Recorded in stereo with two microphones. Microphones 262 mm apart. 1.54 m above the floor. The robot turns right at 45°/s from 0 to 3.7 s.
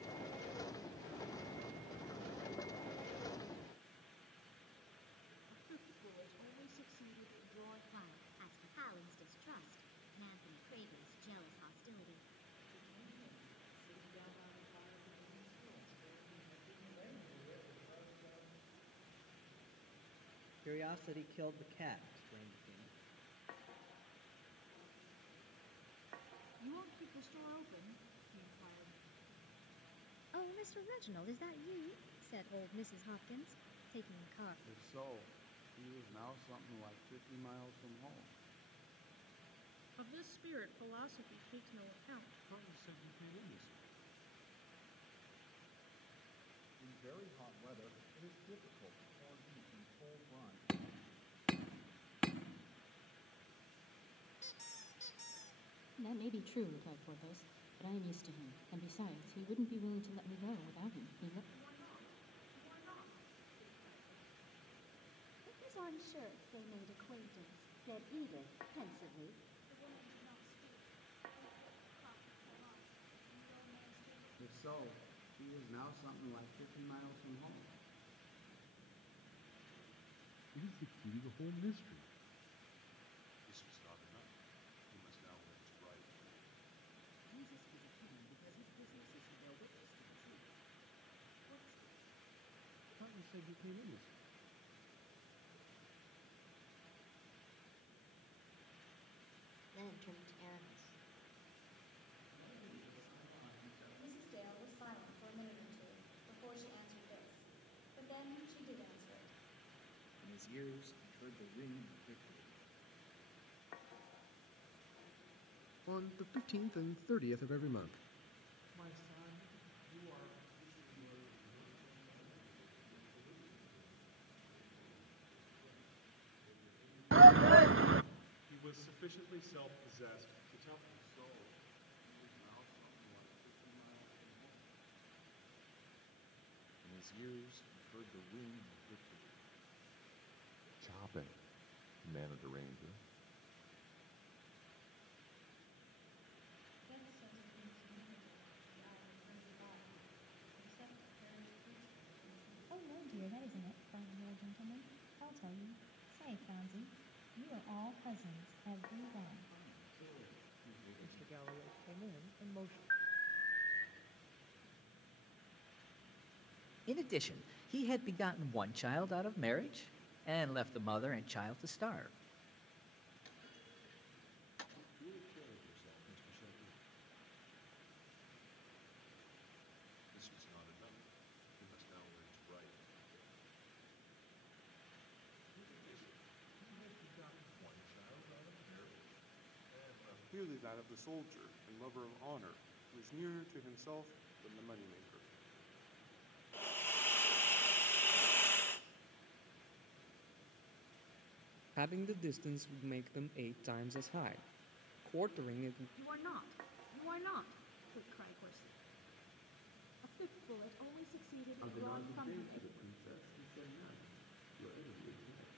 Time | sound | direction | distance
5.5 | a woman speaking | 75° left (ahead or behind) | 2.5 m
7.9 | a woman speaking | 50° left (ahead or behind) | 1.7 m
12.7 | a woman speaking | 20° left (ahead or behind) | 6 m
16.9 | a man speaking | 35° left (ahead or behind) | 8 m
20.6 | a man speaking | 35° right (ahead or behind) | 1.3 m
26.6 | a woman speaking | 85° right | 1.3 m
30.3 | a woman speaking | 45° left (ahead or behind) | 0.5 m
34.7 | a man speaking | 5° right (ahead or behind) | 1.3 m
40.0 | a woman speaking | 55° right (ahead or behind) | 1.0 m
42.5 | a man speaking | 70° left (ahead or behind) | 1.8 m
46.8 | a man speaking | centre (ahead or behind) | 1.8 m
50.7 | hammering | centre (ahead or behind) | 1.7 m
54.4 | a squeak | 25° left (ahead or behind) | 1.0 m
56.0 | a woman speaking | 20° left (ahead or behind) | 1.7 m
61.5 | a woman speaking | 85° left | 6 m
65.5 | a woman speaking | 10° left (ahead or behind) | 1.8 m
69.7 | a woman speaking | 80° left | 4.5 m
74.4 | a man speaking | 80° left | 1.7 m
80.5 | a man speaking | 60° left (ahead or behind) | 0.6 m
83.5 | a man speaking | centre (ahead or behind) | 3.5 m
87.3 | a man speaking | 70° left (ahead or behind) | 2.5 m
93.0 | a man speaking | 60° right (ahead or behind) | 0.9 m
99.7 | a woman speaking | 25° left (ahead or behind) | 3 m
102.3 | a man speaking | 70° left (ahead or behind) | 8.5 m
104.0 | a woman speaking | 15° left (ahead or behind) | 7.5 m
110.2 | a man speaking | 40° left (ahead or behind) | 2 m
115.9 | a man speaking | 70° left (ahead or behind) | 0.7 m
118.7 | a woman speaking | 10° right (ahead or behind) | 6.5 m
120.6 | a man speaking | 45° right (ahead or behind) | 6 m
127.1 | a shout | 55° right (ahead or behind) | 0.5 m
128.5 | a man speaking | 65° left (ahead or behind) | 3.5 m
130.9 | a man speaking | 85° left | 4.5 m
136.8 | a man speaking | 15° left (ahead or behind) | 1.1 m
140.8 | a man speaking | 15° right (ahead or behind) | 0.9 m
146.9 | a woman speaking | 30° right (ahead or behind) | 8.5 m
152.7 | a woman speaking | 25° right (ahead or behind) | 1.5 m
159.5 | a man speaking | 65° left (ahead or behind) | 3 m
161.0 | a woman speaking | 10° right (ahead or behind) | 0.8 m
162.9 | an alarm | 10° left (ahead or behind) | 1.2 m
166.9 | a man speaking | centre (ahead or behind) | 0.8 m
173.2 | a clunk | 55° left (ahead or behind) | 5 m
174.8 | a man speaking | 25° left (ahead or behind) | 3 m
180.1 | a man speaking | 55° left (ahead or behind) | 3.5 m
185.6 | a man speaking | 70° left (ahead or behind) | 7 m
190.3 | a man speaking | 10° right (ahead or behind) | 1.3 m
196.5 | a hiss | 10° left (ahead or behind) | 1.1 m
201.8 | a man speaking | 30° right (ahead or behind) | 0.6 m
206.0 | a woman speaking | 85° left | 1.8 m
210.0 | a woman speaking | 85° left | 1.2 m
211.6 | a man speaking | 65° left (ahead or behind) | 3 m